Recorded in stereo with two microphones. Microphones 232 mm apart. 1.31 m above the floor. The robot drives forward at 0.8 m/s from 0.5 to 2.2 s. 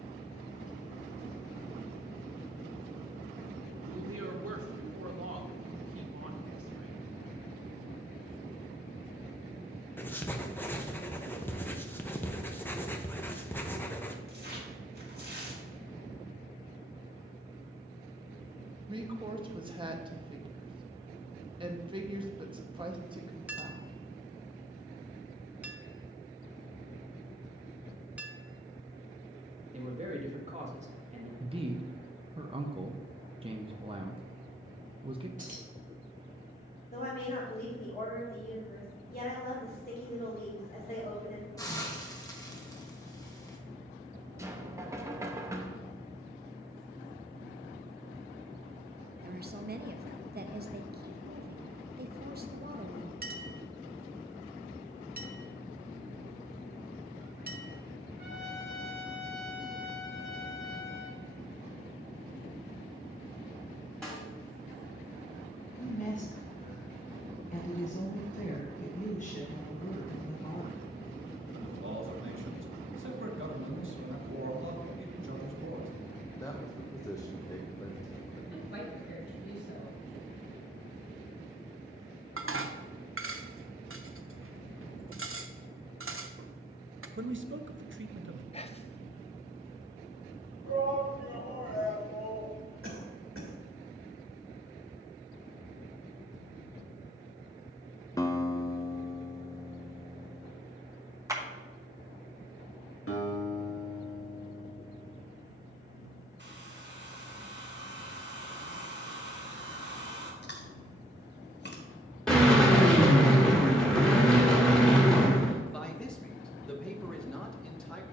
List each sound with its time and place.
3.8 s a woman speaking: 80° right, 1.2 m
10.0 s writing: 10° left (ahead or behind), 0.6 m
14.3 s tearing paper: 50° right (ahead or behind), 2 m
18.9 s a woman speaking: 20° right (ahead or behind), 1.0 m
23.5 s a clink: 5° right (ahead or behind), 0.5 m
29.7 s a man speaking: 30° right (ahead or behind), 1.6 m
31.4 s a man speaking: 25° right (ahead or behind), 0.7 m
35.4 s keys jangling: 35° right (ahead or behind), 1.8 m
36.9 s a woman speaking: 40° left (ahead or behind), 2.5 m
41.6 s a hiss: 15° left (ahead or behind), 1.1 m
44.4 s knocking: 15° right (ahead or behind), 0.7 m
49.2 s a woman speaking: 45° right (ahead or behind), 0.8 m
53.2 s a clink: 40° right (ahead or behind), 0.7 m
58.2 s a trumpet: 40° left (ahead or behind), 2.5 m
64.0 s a snare drum: centre (ahead or behind), 2.5 m
65.8 s a woman speaking: 35° left (ahead or behind), 1.0 m
71.5 s a man speaking: 60° right (ahead or behind), 1.5 m
76.4 s a man speaking: 15° left (ahead or behind), 0.6 m
78.5 s a woman speaking: 65° left (ahead or behind), 3.5 m
82.4 s dishes clattering: 65° right (ahead or behind), 0.6 m
87.2 s a man speaking: 55° right (ahead or behind), 0.6 m
88.5 s whispering: 25° left (ahead or behind), 0.6 m
90.6 s a shout: 80° left, 3.5 m
92.8 s a cough: 65° right (ahead or behind), 2.5 m
98.2 s a guitar: 15° left (ahead or behind), 0.5 m
101.3 s a clap: 15° right (ahead or behind), 1.0 m
103.1 s a guitar: 70° left (ahead or behind), 1.7 m
106.4 s a hair dryer: 50° right (ahead or behind), 1.3 m
110.4 s chewing: 45° left (ahead or behind), 1.0 m
112.3 s a drill: 5° left (ahead or behind), 2.0 m
115.7 s a man speaking: 5° left (ahead or behind), 1.1 m